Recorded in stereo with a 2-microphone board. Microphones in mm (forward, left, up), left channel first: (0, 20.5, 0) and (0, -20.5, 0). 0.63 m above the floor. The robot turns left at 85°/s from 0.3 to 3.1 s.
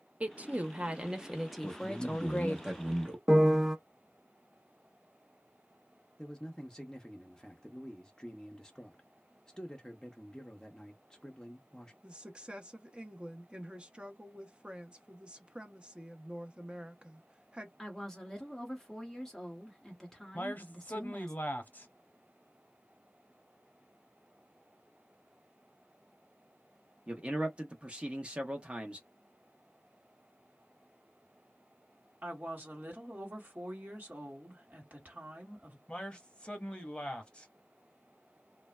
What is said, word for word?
It too had an affinity for its own grade. There was nothing significant in the fact that Louise, dreamy and distraught, stood at her bedroom bureau that night, scribbling, washing. The success of England in her struggle with France for the supremacy of North America had... I was a little over four years old at the time Myers of the suddenly semester. laughed. You have interrupted the proceedings several times. I was a little over four years old at the time of... Myers suddenly laughed.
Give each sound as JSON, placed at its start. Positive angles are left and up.
{"t": 0.2, "sound": "a woman speaking", "azimuth_deg": -75, "distance_m": 0.6}
{"t": 1.6, "sound": "a man speaking", "side_deg": 20, "distance_m": 1.0}
{"t": 3.3, "sound": "a piano", "side_deg": -5, "distance_m": 0.5}
{"t": 6.2, "sound": "a man speaking", "side_deg": 15, "distance_m": 0.6}
{"t": 12.0, "sound": "a woman speaking", "side_deg": -25, "distance_m": 0.6}
{"t": 17.8, "sound": "a woman speaking", "side_deg": 10, "distance_m": 1.4}
{"t": 20.3, "sound": "a man speaking", "side_deg": 50, "distance_m": 0.9}
{"t": 27.1, "sound": "a man speaking", "side_deg": -25, "distance_m": 0.7}
{"t": 32.2, "sound": "a woman speaking", "side_deg": -45, "distance_m": 1.3}
{"t": 35.9, "sound": "a man speaking", "side_deg": 25, "distance_m": 1.0}